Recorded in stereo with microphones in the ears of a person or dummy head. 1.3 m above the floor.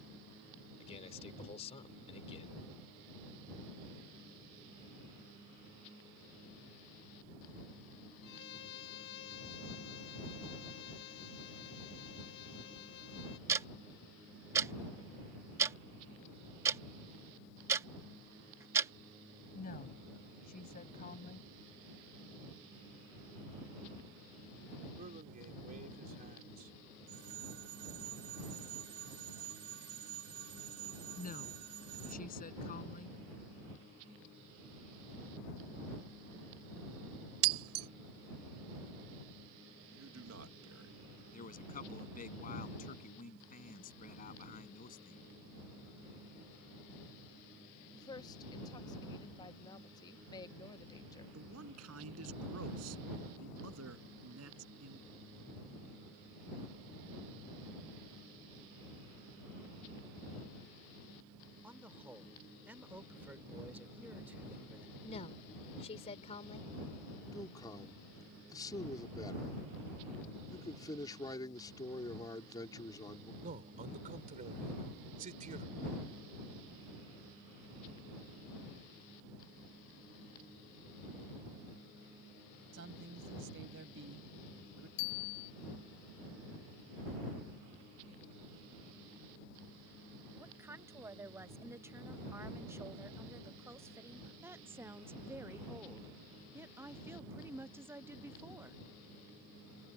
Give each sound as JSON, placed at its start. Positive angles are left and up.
{"t": 0.8, "sound": "a man speaking", "side_deg": 35}
{"t": 8.2, "sound": "a violin", "side_deg": 65}
{"t": 13.5, "sound": "ticking", "side_deg": -15}
{"t": 19.6, "sound": "a woman speaking", "side_deg": 45}
{"t": 25.0, "sound": "a man speaking", "side_deg": -45}
{"t": 27.1, "sound": "a phone ringing", "side_deg": -80}
{"t": 31.1, "sound": "a woman speaking", "side_deg": 40}
{"t": 37.4, "sound": "breaking glass", "side_deg": -75}
{"t": 39.9, "sound": "a man speaking", "side_deg": -80}
{"t": 41.3, "sound": "a man speaking", "side_deg": 40}
{"t": 47.9, "sound": "a woman speaking", "side_deg": 20}
{"t": 51.3, "sound": "a man speaking", "side_deg": -90}
{"t": 61.6, "sound": "a man speaking", "side_deg": -10}
{"t": 65.0, "sound": "a woman speaking", "side_deg": 35}
{"t": 67.3, "sound": "a man speaking", "side_deg": 20}
{"t": 73.4, "sound": "a man speaking", "side_deg": -45}
{"t": 82.7, "sound": "a man speaking", "side_deg": -65}
{"t": 85.0, "sound": "a bicycle bell", "side_deg": 85}
{"t": 90.4, "sound": "a woman speaking", "side_deg": -15}
{"t": 94.4, "sound": "a woman speaking", "side_deg": -10}